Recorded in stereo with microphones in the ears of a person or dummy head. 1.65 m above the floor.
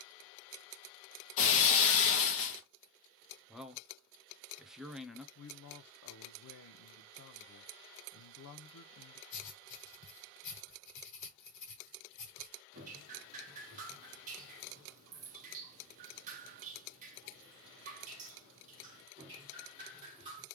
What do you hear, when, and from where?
1.4 s breaking glass: 40° left (ahead or behind), 1.4 m
3.5 s a man speaking: 5° right (ahead or behind), 0.8 m
5.3 s a man speaking: 80° left, 0.8 m
9.3 s writing: 40° left (ahead or behind), 2.5 m
12.7 s dripping: 45° right (ahead or behind), 1.4 m
19.2 s dripping: 35° right (ahead or behind), 1.8 m